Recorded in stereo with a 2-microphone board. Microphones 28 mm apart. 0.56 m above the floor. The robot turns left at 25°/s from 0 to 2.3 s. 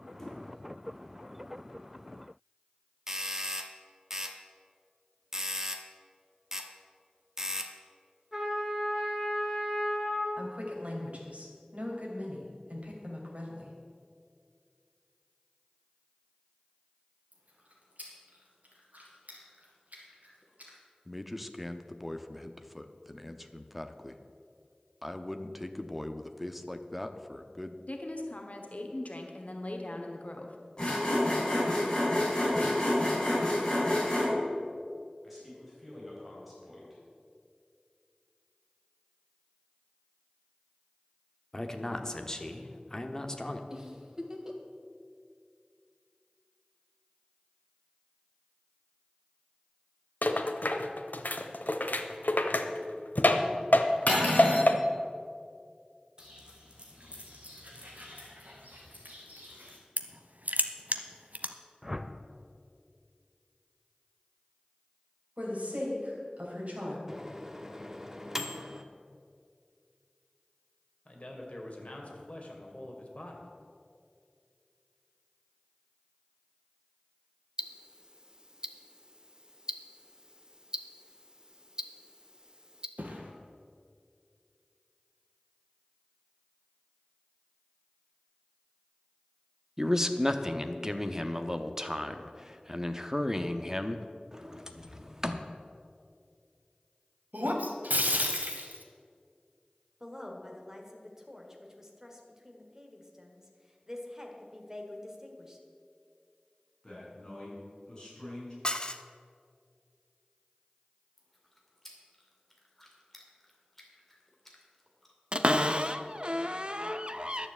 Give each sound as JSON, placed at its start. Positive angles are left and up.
{"t": 0.2, "sound": "a squeak", "side_deg": 5, "distance_m": 3.5}
{"t": 3.1, "sound": "a doorbell", "side_deg": -20, "distance_m": 1.0}
{"t": 8.3, "sound": "a trumpet", "side_deg": -15, "distance_m": 2.5}
{"t": 10.4, "sound": "a woman speaking", "side_deg": -50, "distance_m": 2.5}
{"t": 17.3, "sound": "chewing", "side_deg": -60, "distance_m": 3.0}
{"t": 21.1, "sound": "a man speaking", "side_deg": -5, "distance_m": 0.6}
{"t": 27.9, "sound": "a woman speaking", "side_deg": 55, "distance_m": 1.1}
{"t": 30.8, "sound": "sawing", "side_deg": 25, "distance_m": 4.0}
{"t": 35.2, "sound": "a man speaking", "side_deg": -5, "distance_m": 3.5}
{"t": 41.5, "sound": "a man speaking", "side_deg": 20, "distance_m": 1.0}
{"t": 43.7, "sound": "a giggle", "side_deg": -20, "distance_m": 1.4}
{"t": 50.2, "sound": "a rattle", "side_deg": 85, "distance_m": 0.8}
{"t": 54.1, "sound": "cutlery clinking", "side_deg": 65, "distance_m": 4.0}
{"t": 56.2, "sound": "footsteps", "side_deg": -30, "distance_m": 2.5}
{"t": 60.0, "sound": "crushing", "side_deg": -65, "distance_m": 0.7}
{"t": 61.8, "sound": "a whoosh", "side_deg": -15, "distance_m": 0.6}
{"t": 65.4, "sound": "a woman speaking", "side_deg": -55, "distance_m": 3.5}
{"t": 67.1, "sound": "a microwave", "side_deg": -15, "distance_m": 0.8}
{"t": 71.0, "sound": "a man speaking", "side_deg": 45, "distance_m": 2.0}
{"t": 77.6, "sound": "ticking", "side_deg": -25, "distance_m": 0.7}
{"t": 83.0, "sound": "a thud", "side_deg": -75, "distance_m": 2.0}
{"t": 89.8, "sound": "a man speaking", "side_deg": -20, "distance_m": 0.6}
{"t": 94.3, "sound": "a sliding door", "side_deg": -20, "distance_m": 0.7}
{"t": 97.3, "sound": "breaking glass", "side_deg": -85, "distance_m": 1.4}
{"t": 100.0, "sound": "a woman speaking", "side_deg": -20, "distance_m": 1.7}
{"t": 106.8, "sound": "a man speaking", "side_deg": 25, "distance_m": 5.0}
{"t": 108.6, "sound": "dishes clattering", "side_deg": 30, "distance_m": 0.6}
{"t": 111.2, "sound": "chewing", "side_deg": 5, "distance_m": 2.0}
{"t": 115.3, "sound": "a cupboard door", "side_deg": -40, "distance_m": 0.5}